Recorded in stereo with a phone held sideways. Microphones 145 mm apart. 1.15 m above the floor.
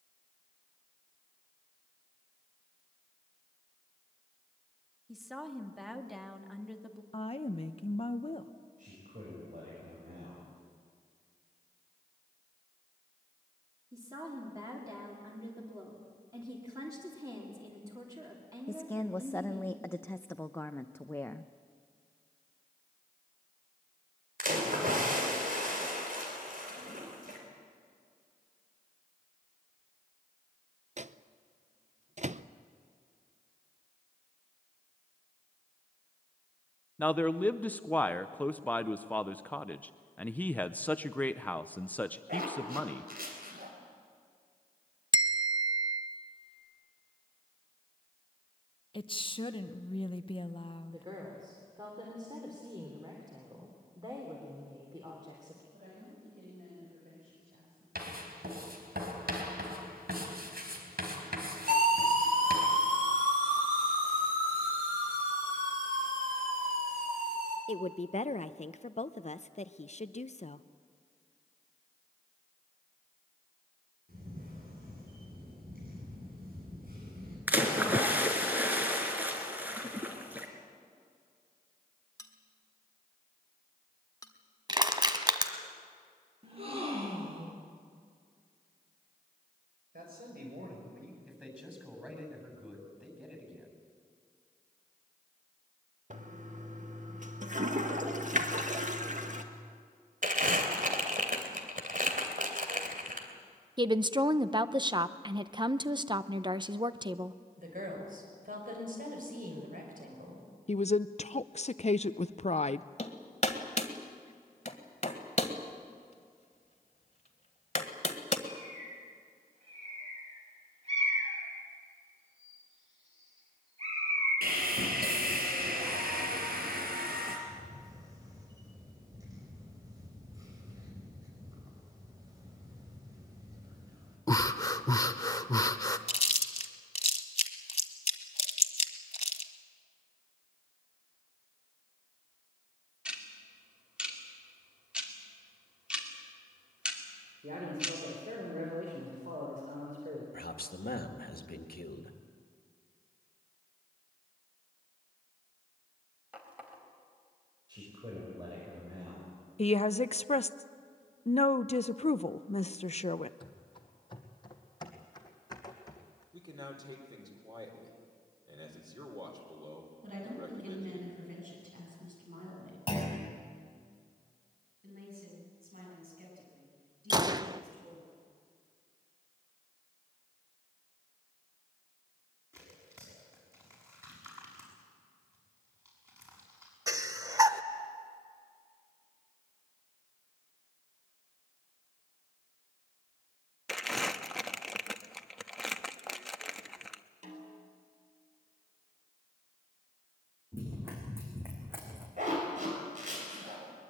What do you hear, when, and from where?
5.1 s a woman speaking: centre (ahead or behind), 1.8 m
7.1 s a woman speaking: 40° left (ahead or behind), 0.8 m
8.8 s a man speaking: 60° right (ahead or behind), 6.5 m
13.9 s a woman speaking: 20° right (ahead or behind), 3 m
18.7 s a woman speaking: 15° left (ahead or behind), 0.6 m
24.4 s a splash: 65° right (ahead or behind), 5 m
31.0 s a microwave: 50° right (ahead or behind), 0.5 m
37.0 s a man speaking: 10° left (ahead or behind), 0.6 m
42.3 s a zipper: 80° right, 4 m
45.1 s a bell: 30° right (ahead or behind), 1.2 m
48.9 s a woman speaking: 35° left (ahead or behind), 1.0 m
50.9 s a woman speaking: 25° right (ahead or behind), 3.5 m
55.7 s a woman speaking: 60° right (ahead or behind), 7 m
58.0 s writing: 80° right, 3.5 m
61.7 s a siren: 60° right (ahead or behind), 10 m
67.7 s a woman speaking: 50° left (ahead or behind), 0.6 m
74.1 s a camera shutter: 80° right, 8 m
77.5 s a splash: 10° right (ahead or behind), 3 m
82.2 s a bell: 25° left (ahead or behind), 1.5 m
84.7 s crushing: 30° right (ahead or behind), 1.6 m
86.4 s a gasp: 40° right (ahead or behind), 5 m
89.9 s a man speaking: 75° right (ahead or behind), 6.5 m
91.2 s a man speaking: 10° right (ahead or behind), 7 m
96.1 s a toilet flushing: 55° right (ahead or behind), 1.8 m
100.2 s crumpling: 60° right (ahead or behind), 2.5 m
103.8 s a woman speaking: 30° right (ahead or behind), 0.8 m
107.6 s a woman speaking: 65° right (ahead or behind), 6 m
110.7 s a woman speaking: 45° left (ahead or behind), 0.5 m
113.0 s hammering: 50° left (ahead or behind), 1.7 m
118.5 s a bird: 40° right (ahead or behind), 7.5 m
124.4 s sawing: 75° right (ahead or behind), 4.5 m
127.5 s a camera shutter: 25° right (ahead or behind), 5.5 m
134.3 s breathing: 25° left (ahead or behind), 0.9 m
136.1 s chewing: 45° left (ahead or behind), 1.4 m
143.1 s ticking: 5° right (ahead or behind), 3 m
147.4 s a man speaking: 65° right (ahead or behind), 3.5 m
150.3 s a man speaking: 80° left, 1.7 m
156.3 s a running tap: 10° right (ahead or behind), 3.5 m
157.7 s a man speaking: 30° right (ahead or behind), 6 m
159.6 s a woman speaking: 45° left (ahead or behind), 0.6 m
163.4 s running footsteps: 35° left (ahead or behind), 1.6 m; by 166.2 s 25° left (ahead or behind), 3 m
166.3 s a man speaking: 25° right (ahead or behind), 4 m
170.0 s a woman speaking: 60° right (ahead or behind), 9.5 m
172.9 s a clunk: 35° left (ahead or behind), 6.5 m
174.8 s a woman speaking: 80° right, 8 m
177.1 s a gunshot: 25° right (ahead or behind), 0.6 m
182.5 s tearing paper: 20° right (ahead or behind), 6.5 m
186.9 s breathing: 20° right (ahead or behind), 0.9 m
193.7 s crumpling: centre (ahead or behind), 0.9 m
197.2 s a snare drum: 55° right (ahead or behind), 4 m
200.5 s running footsteps: 15° right (ahead or behind), 6 m
202.2 s a zipper: 55° right (ahead or behind), 7.5 m